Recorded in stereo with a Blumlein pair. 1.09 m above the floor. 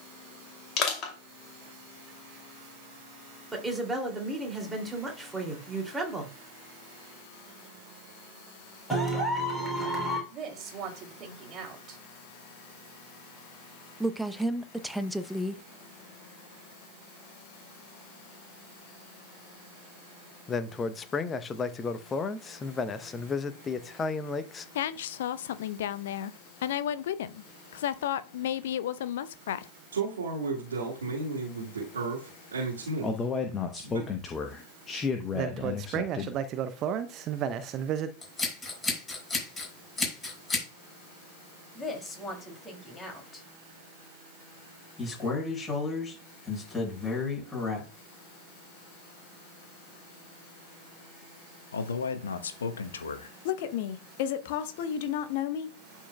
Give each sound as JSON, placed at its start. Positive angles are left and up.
{"t": 0.8, "sound": "crushing", "azimuth_deg": 35, "distance_m": 2.5}
{"t": 3.5, "sound": "a woman speaking", "azimuth_deg": -10, "distance_m": 2.5}
{"t": 8.9, "sound": "a clap", "azimuth_deg": 5, "distance_m": 3.0}
{"t": 10.3, "sound": "a woman speaking", "azimuth_deg": -30, "distance_m": 2.5}
{"t": 14.0, "sound": "a woman speaking", "azimuth_deg": 0, "distance_m": 0.7}
{"t": 20.5, "sound": "a man speaking", "azimuth_deg": 20, "distance_m": 0.7}
{"t": 24.8, "sound": "a woman speaking", "azimuth_deg": 60, "distance_m": 0.5}
{"t": 29.9, "sound": "a man speaking", "azimuth_deg": -65, "distance_m": 2.0}
{"t": 33.0, "sound": "a man speaking", "azimuth_deg": 20, "distance_m": 0.9}
{"t": 35.4, "sound": "a man speaking", "azimuth_deg": -35, "distance_m": 0.6}
{"t": 38.2, "sound": "scissors", "azimuth_deg": 15, "distance_m": 5.5}
{"t": 41.8, "sound": "a woman speaking", "azimuth_deg": 15, "distance_m": 2.5}
{"t": 45.0, "sound": "a man speaking", "azimuth_deg": 15, "distance_m": 6.0}
{"t": 51.7, "sound": "a man speaking", "azimuth_deg": 70, "distance_m": 0.9}
{"t": 53.5, "sound": "a woman speaking", "azimuth_deg": 50, "distance_m": 1.0}